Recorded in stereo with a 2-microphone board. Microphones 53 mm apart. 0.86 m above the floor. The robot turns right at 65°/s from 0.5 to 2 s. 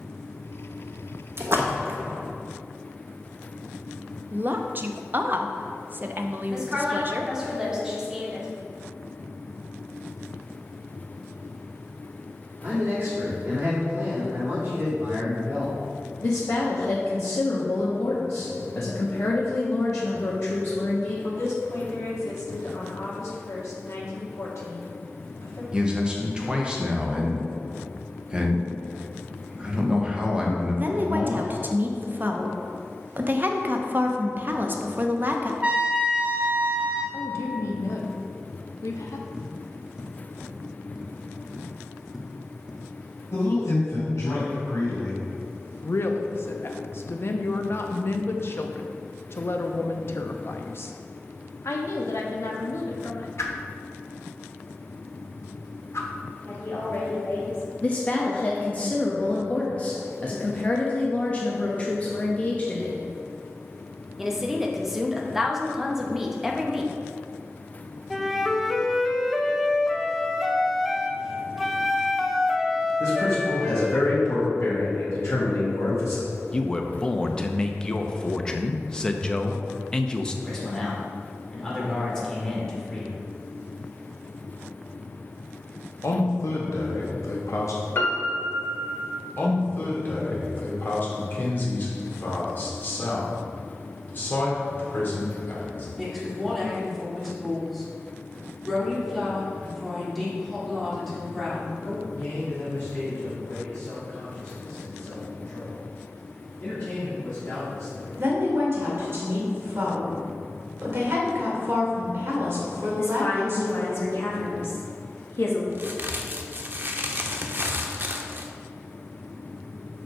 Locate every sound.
1.4 s a splash: 50° right (ahead or behind), 1.0 m; by 2.1 s 40° right (ahead or behind), 1.0 m
4.3 s a woman speaking: 40° right (ahead or behind), 0.5 m
6.5 s a woman speaking: 15° right (ahead or behind), 1.9 m
12.6 s a man speaking: 50° right (ahead or behind), 2.5 m
16.2 s a woman speaking: 55° left (ahead or behind), 0.9 m
21.2 s a woman speaking: 70° left (ahead or behind), 1.6 m
25.7 s a man speaking: 20° right (ahead or behind), 0.9 m
30.8 s a woman speaking: 40° right (ahead or behind), 0.6 m
35.6 s a trumpet: 30° right (ahead or behind), 0.8 m
37.1 s a woman speaking: 65° left (ahead or behind), 0.9 m
39.3 s tapping: 15° right (ahead or behind), 0.9 m
43.3 s a man speaking: 70° left (ahead or behind), 2.5 m
45.8 s a woman speaking: 50° left (ahead or behind), 0.7 m
51.6 s a woman speaking: 60° left (ahead or behind), 1.1 m
53.4 s a whoosh: 60° left (ahead or behind), 0.8 m
56.5 s a woman speaking: 40° left (ahead or behind), 1.6 m
57.8 s a woman speaking: 25° left (ahead or behind), 0.8 m
64.2 s a woman speaking: 10° right (ahead or behind), 0.9 m
68.1 s a flute: centre (ahead or behind), 0.6 m
73.0 s a man speaking: 55° left (ahead or behind), 1.5 m
76.5 s a man speaking: 15° left (ahead or behind), 0.6 m
80.4 s a man speaking: 15° left (ahead or behind), 2.5 m
86.0 s a man speaking: 75° left (ahead or behind), 0.8 m
88.0 s a piano: 55° left (ahead or behind), 1.7 m
89.4 s a man speaking: 40° left (ahead or behind), 2 m
96.0 s a woman speaking: centre (ahead or behind), 2.5 m
101.8 s a man speaking: 30° left (ahead or behind), 2.5 m
108.2 s a woman speaking: 50° right (ahead or behind), 2.5 m
113.0 s a woman speaking: 50° left (ahead or behind), 1.4 m
115.7 s a crack: 40° right (ahead or behind), 0.6 m